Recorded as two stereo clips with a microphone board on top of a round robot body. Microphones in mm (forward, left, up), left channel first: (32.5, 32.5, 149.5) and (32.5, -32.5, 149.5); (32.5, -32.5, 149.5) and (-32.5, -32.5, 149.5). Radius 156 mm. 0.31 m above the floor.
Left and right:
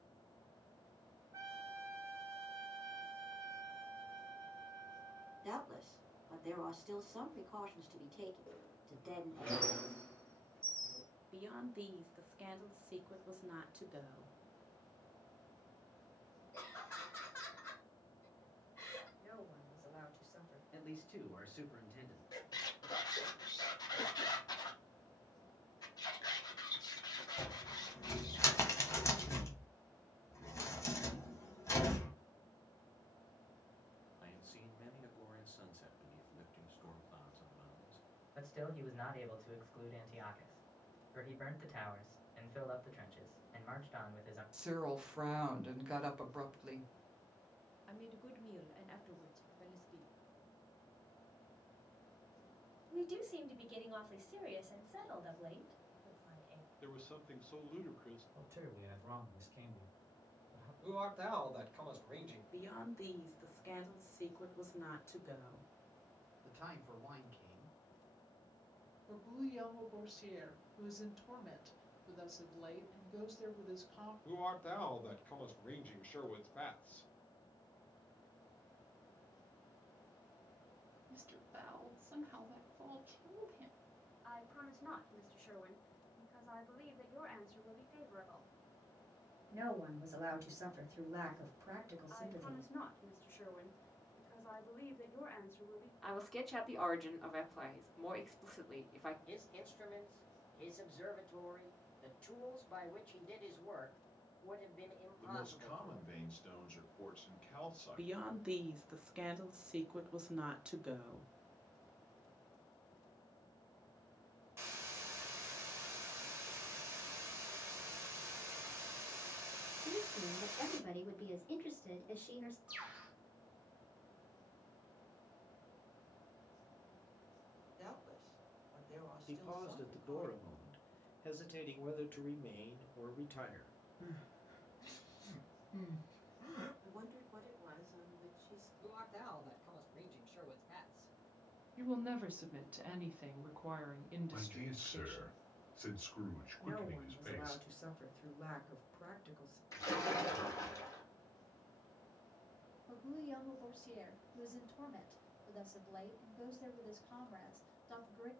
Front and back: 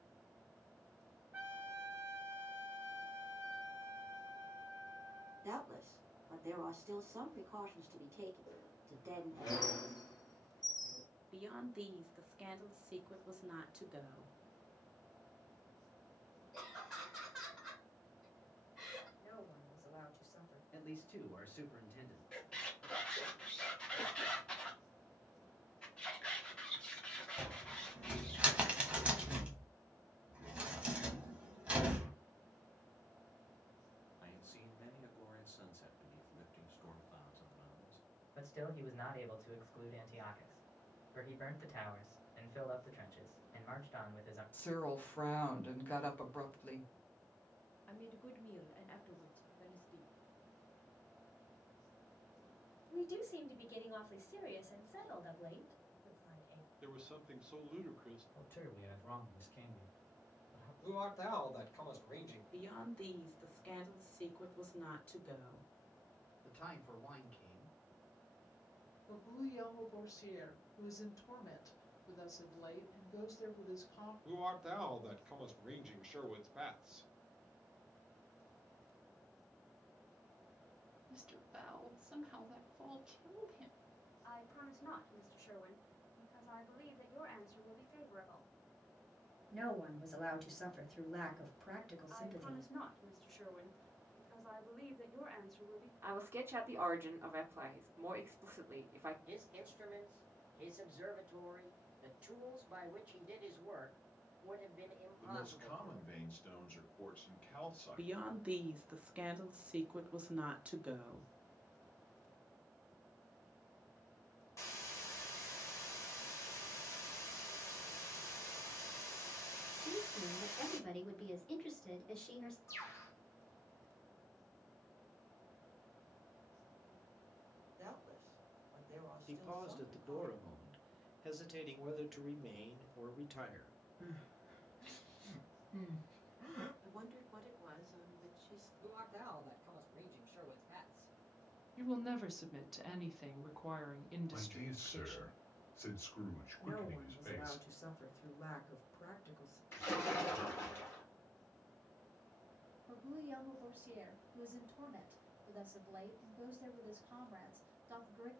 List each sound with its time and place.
1.3 s a trumpet: 120° right, 0.9 m
5.4 s a woman speaking: 170° right, 1.4 m
8.5 s a squeak: 20° left, 1.4 m
11.3 s a woman speaking: 125° right, 0.9 m
16.5 s laughter: 80° left, 1.3 m
19.2 s a woman speaking: 10° left, 1.9 m
20.7 s a man speaking: 40° left, 1.2 m
22.3 s a squeak: 75° left, 0.5 m
27.4 s a cupboard door: 115° left, 1.0 m
34.2 s a man speaking: 40° left, 1.1 m
38.4 s a man speaking: 15° left, 1.9 m
44.5 s a woman speaking: 25° right, 1.0 m
47.9 s a woman speaking: 20° left, 0.9 m
52.9 s a woman speaking: 10° right, 2 m
56.8 s a man speaking: 130° left, 0.9 m
58.4 s a man speaking: 50° right, 1.3 m
60.8 s a man speaking: 20° right, 1.5 m
62.5 s a woman speaking: 60° left, 1.8 m
66.4 s a man speaking: 65° right, 1.5 m
69.1 s a woman speaking: straight ahead, 1.4 m
74.2 s a man speaking: 115° left, 1.0 m
81.1 s a woman speaking: 115° right, 1.0 m
84.2 s a woman speaking: 15° left, 1.8 m
89.5 s a woman speaking: 95° right, 1.8 m
92.1 s a woman speaking: 85° left, 1.2 m
96.0 s a woman speaking: straight behind, 1.0 m
99.3 s a man speaking: 135° left, 1.6 m
105.2 s a man speaking: 40° left, 1.4 m
108.0 s a woman speaking: 140° right, 0.8 m
114.6 s a hiss: 40° right, 1.2 m
119.8 s a woman speaking: 70° left, 1.3 m
122.7 s a bird: 20° right, 1.1 m
127.8 s a woman speaking: 175° right, 1.2 m
129.3 s a man speaking: 90° left, 1.0 m
134.0 s crying: 75° left, 1.1 m
136.8 s a woman speaking: 95° right, 1.3 m
138.8 s a man speaking: 170° left, 1.8 m
141.8 s a woman speaking: 95° right, 0.9 m
144.3 s a man speaking: 30° left, 1.5 m
146.6 s a woman speaking: 20° left, 1.2 m
149.7 s a splash: 55° left, 1.0 m
152.9 s a woman speaking: 145° left, 1.3 m